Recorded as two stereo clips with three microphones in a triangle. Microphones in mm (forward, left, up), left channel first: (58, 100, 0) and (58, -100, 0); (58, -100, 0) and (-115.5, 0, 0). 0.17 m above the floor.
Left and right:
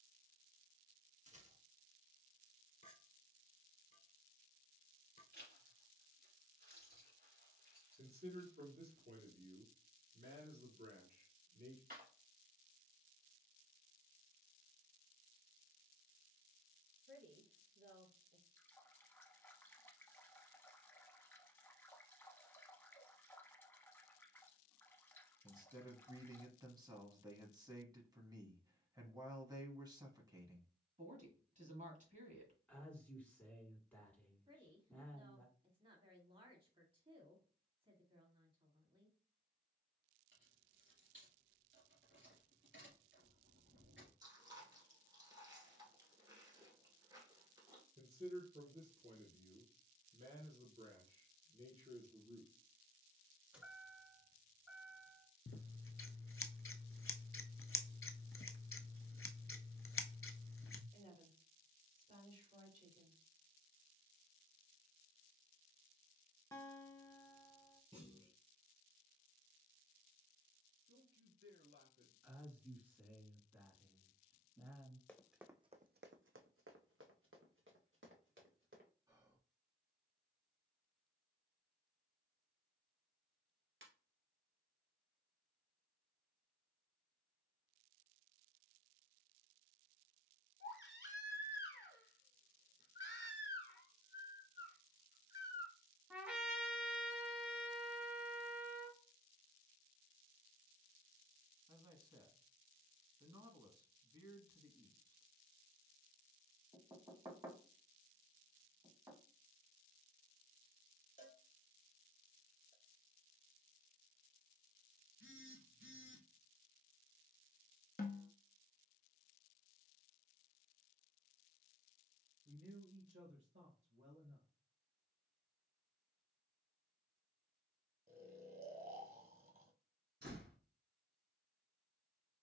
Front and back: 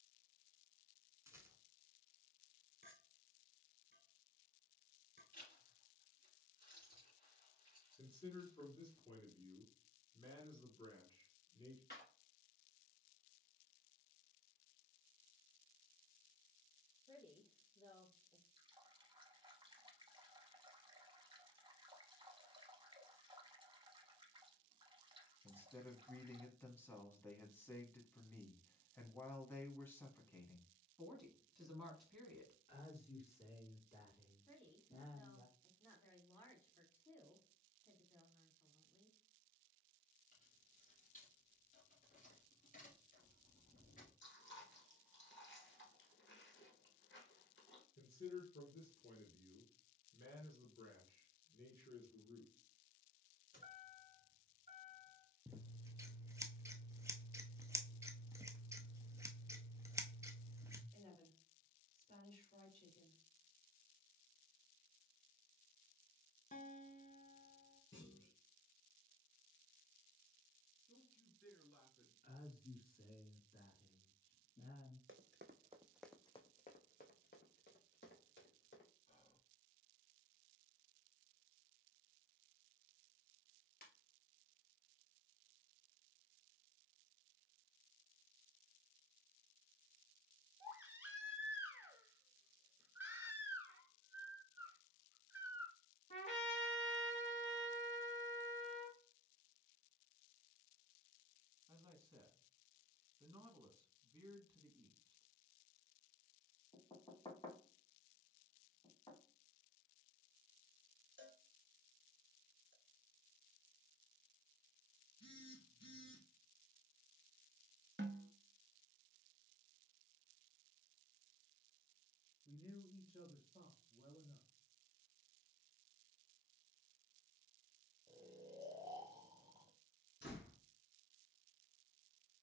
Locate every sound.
1.3 s a rattle: 135° right, 0.9 m
2.8 s a clink: 130° left, 1.1 m
5.3 s a zipper: 65° right, 2.5 m
8.0 s a man speaking: 90° right, 2 m
11.9 s a clap: 55° right, 1.9 m
17.1 s a woman speaking: 90° right, 3 m
18.6 s a running tap: 150° left, 0.7 m
25.4 s a man speaking: 85° right, 1.0 m
31.0 s a woman speaking: 120° right, 1.9 m
32.7 s a man speaking: 10° left, 1.8 m
34.5 s a woman speaking: 95° right, 1.6 m
40.3 s keys jangling: 75° right, 2.5 m
44.2 s chewing: 20° right, 1.5 m
48.0 s a man speaking: 40° right, 1.8 m
53.5 s a chime: 10° right, 2.0 m
55.5 s scissors: 75° left, 0.5 m
60.9 s a woman speaking: 60° right, 2.5 m
66.5 s a guitar: 15° left, 0.7 m
67.9 s a clunk: 35° right, 1.8 m
70.9 s a man speaking: 110° right, 2.5 m
72.2 s a man speaking: 10° right, 1.9 m
75.1 s running footsteps: 170° left, 0.7 m; by 78.9 s 60° right, 2.5 m
79.1 s whispering: 30° right, 1.5 m
83.8 s a ringtone: 70° right, 1.5 m
90.6 s a baby crying: 70° left, 0.9 m
96.1 s a trumpet: 15° right, 1.7 m
101.7 s a man speaking: 140° right, 1.7 m
106.7 s knocking: 45° right, 1.1 m
111.2 s a cowbell: 135° left, 0.7 m
115.2 s a phone buzzing: 95° right, 2.5 m
118.0 s a snare drum: 125° left, 0.6 m
122.5 s a man speaking: 95° right, 2.5 m
128.1 s snoring: 135° right, 1.1 m
130.2 s a door slam: 60° right, 1.5 m